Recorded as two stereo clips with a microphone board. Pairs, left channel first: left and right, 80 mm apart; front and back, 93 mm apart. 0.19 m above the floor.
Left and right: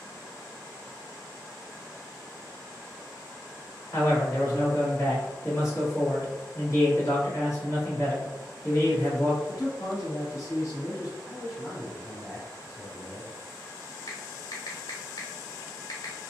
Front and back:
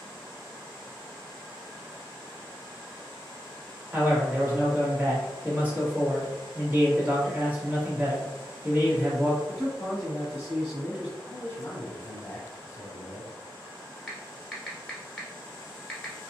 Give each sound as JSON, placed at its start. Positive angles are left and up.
{"t": 3.9, "sound": "a man speaking", "azimuth_deg": 120, "distance_m": 1.4}
{"t": 9.5, "sound": "a man speaking", "azimuth_deg": 75, "distance_m": 1.6}
{"t": 11.3, "sound": "a man speaking", "azimuth_deg": -5, "distance_m": 1.1}
{"t": 14.1, "sound": "typing on a keyboard", "azimuth_deg": 85, "distance_m": 1.1}